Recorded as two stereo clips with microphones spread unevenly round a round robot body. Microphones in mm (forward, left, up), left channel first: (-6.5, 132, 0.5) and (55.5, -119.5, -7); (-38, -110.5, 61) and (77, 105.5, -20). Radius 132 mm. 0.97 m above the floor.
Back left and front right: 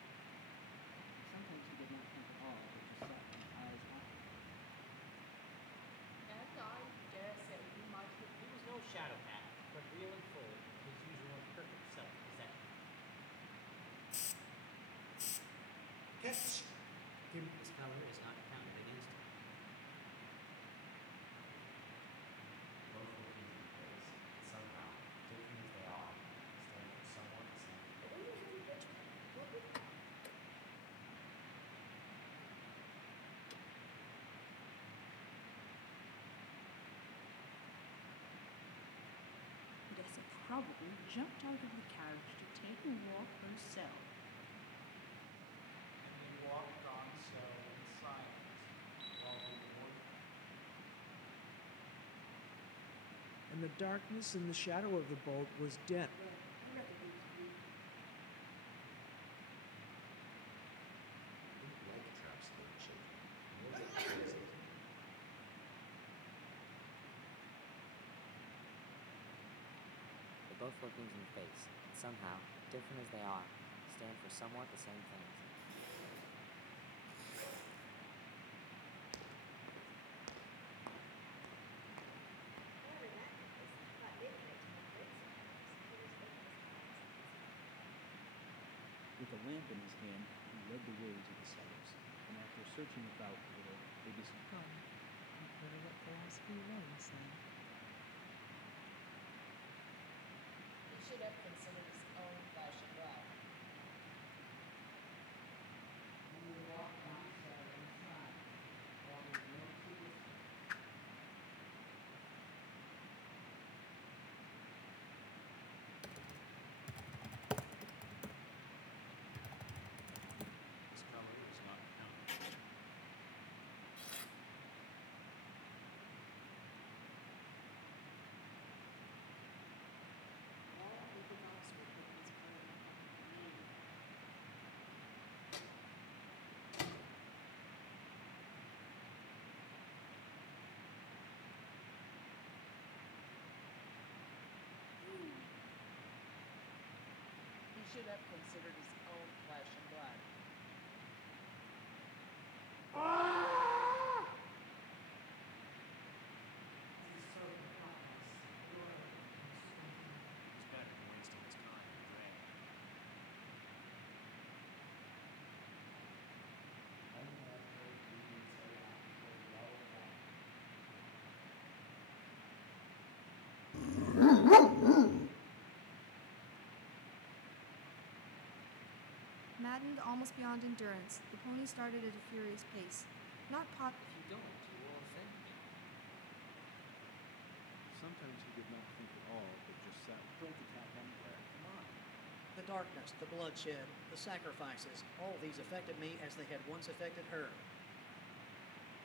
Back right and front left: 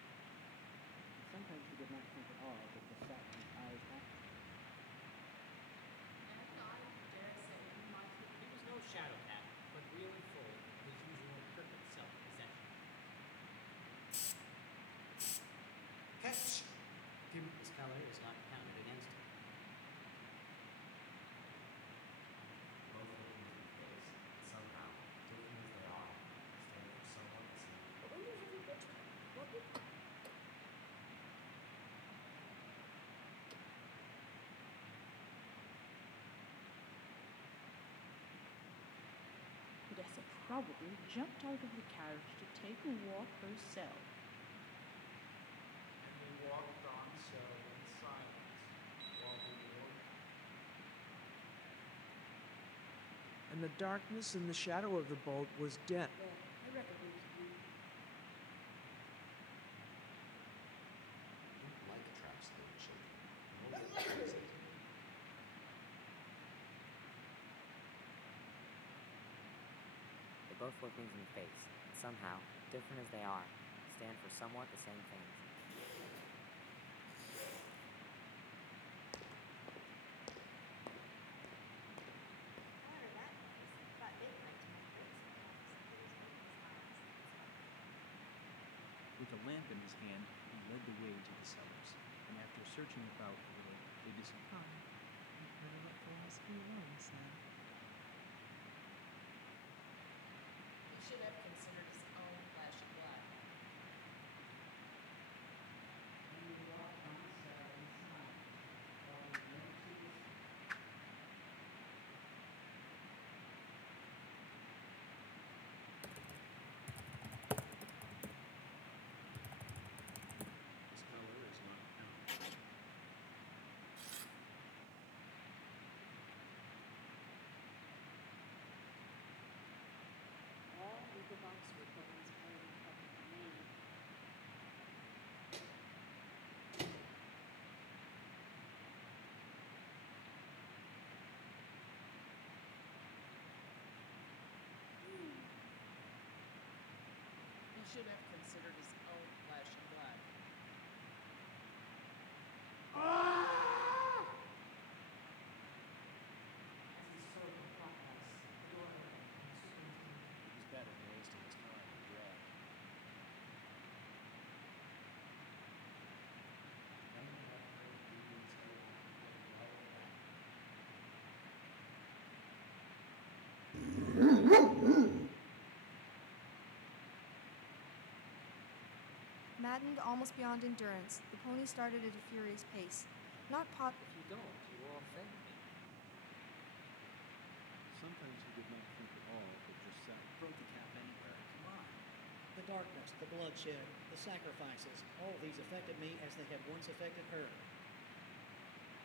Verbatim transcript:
Sometimes he did not think at all, but just sat with his eyes open. And I dare say he might have... He was no shadow cat, but real and full of his usual perfect self-possession. Catch! His color is not counted against him. Somehow, taking his day off, standing for someone to see. I wonder if you bitch what would Odessa probably jumped out of the carriage to take a walk herself. And they walked on so in silence while they walked. And the darkness and the shadow of the bolt was dense. Well, I recognize you. I don't like traps for children. They both look things in the face, and somehow, different as they are, stand for somewhat the same things. With a lamp in his hand, he led the way to the cellars, and after searching about a little, they decided, "Come, you better let philosophy alone, son." He should have considered his own flesh well. And we walked down the cellar inside, while we went to the He should have considered his own flesh and blood. Ah! As he served the contents, the order it was better than wasting his time in the way. Maddened almost beyond endurance, the pony started at a furious pace. Not pop. If you don't, you will offend me. Sometimes he did not think at all, but just sat. Broke a cap anywhere. Come on. The darkness, the bloodshed, the sacrifices, all these affected me as they had once affected her.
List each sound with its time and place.
1.2 s a man speaking: 140° left, 1.3 m
3.0 s a drawer: 10° left, 1.2 m
6.3 s a woman speaking: 20° left, 4 m
8.4 s a man speaking: 170° right, 4 m
14.1 s a hiss: 170° left, 0.5 m
16.2 s a man speaking: 140° right, 3.5 m
17.6 s a man speaking: 110° right, 3 m
22.8 s a man speaking: 155° right, 5.5 m
28.0 s a woman speaking: 15° right, 4 m
29.7 s a pop: 145° left, 1.1 m
39.9 s a woman speaking: 145° left, 1.9 m
46.0 s a woman speaking: 90° right, 5 m
49.0 s an alarm clock: 10° left, 6.5 m
53.5 s a woman speaking: 110° left, 0.6 m
56.2 s a woman speaking: 110° right, 2.5 m
61.4 s a man speaking: 125° right, 3.5 m
63.7 s a sneeze: 45° right, 5 m
70.5 s a man speaking: 15° right, 0.7 m
75.6 s a zipper: 55° right, 7.5 m
79.1 s footsteps: 45° right, 2 m; by 82.7 s 65° right, 4 m
82.8 s a woman speaking: 140° right, 3.5 m
89.2 s a man speaking: 150° right, 0.8 m
94.5 s a woman speaking: 50° left, 0.8 m
100.9 s a woman speaking: 145° right, 4 m
106.3 s a woman speaking: 175° left, 8.5 m
109.3 s a whoosh: 140° left, 1.1 m
116.0 s typing on a keyboard: 5° left, 0.9 m
120.9 s a man speaking: 110° left, 2 m
122.3 s writing: 170° left, 0.6 m
124.0 s tearing paper: 20° left, 1.9 m
130.7 s a woman speaking: 150° left, 3 m
135.5 s a microwave: 130° left, 2 m
145.0 s a child speaking: 175° left, 1.9 m
147.8 s a woman speaking: 170° right, 1.2 m
152.9 s a scream: 160° right, 3 m
156.9 s a woman speaking: 115° right, 4.5 m
160.4 s a man speaking: 130° left, 1.7 m
167.0 s a man speaking: 160° right, 7.5 m
173.7 s a dog barking: 120° left, 0.7 m
179.6 s a woman speaking: 100° right, 0.7 m
184.0 s a man speaking: 155° left, 3 m
187.8 s a man speaking: 70° left, 0.7 m
190.4 s a man speaking: 155° right, 1.4 m
192.5 s a man speaking: 15° left, 1.8 m